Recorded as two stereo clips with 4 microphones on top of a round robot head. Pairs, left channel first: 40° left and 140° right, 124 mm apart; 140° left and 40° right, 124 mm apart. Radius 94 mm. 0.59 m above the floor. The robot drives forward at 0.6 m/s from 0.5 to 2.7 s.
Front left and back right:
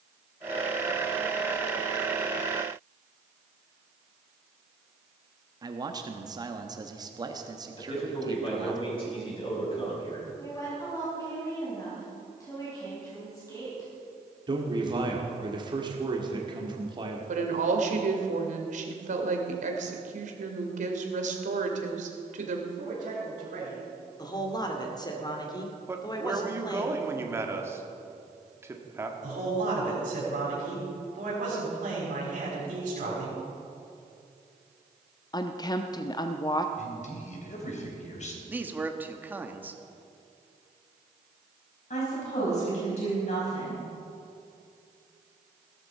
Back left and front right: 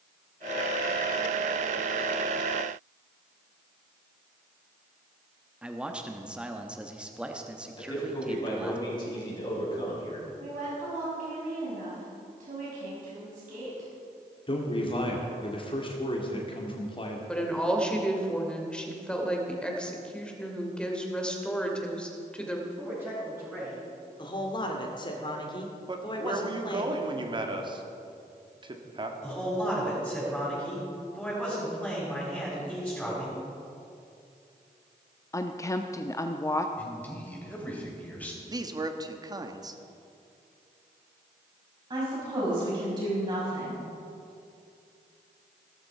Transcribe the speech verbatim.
I watched him in silence as he spliced and The securely difficulty taped the by no means weapons. easy to overcome here. We went along gaily enough till we came to its gate. "Don't revile" were the first words that come from Pliny. But in all she did for him, she felt like the executioner who gives restoratives to the Oh, it definitely was great. The whole lot of it, said Ronicky. But Boy where were wasn't you playing going when you met us? To a The whole lot of it, said Ronicky. Boy wasn't playing by hand and eavesdropping. Unkempt and unwashed. Indeed, everything here These were of two kinds. I suppose we can do nothing.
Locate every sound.
5.6 s a man speaking: 120° right, 1.1 m
7.8 s a man speaking: 85° left, 6 m
10.4 s a woman speaking: 25° right, 4 m
14.5 s a man speaking: 175° left, 2 m
17.3 s a woman speaking: 140° right, 2.5 m
22.7 s a man speaking: 120° right, 5.5 m
24.2 s a man speaking: 95° left, 2.5 m
25.9 s a man speaking: 75° right, 1.8 m
29.2 s a man speaking: 135° right, 6 m
35.3 s a woman speaking: 85° left, 0.8 m
36.8 s a man speaking: 60° left, 3 m
38.5 s a man speaking: 75° right, 1.3 m
41.9 s a woman speaking: 15° left, 5.5 m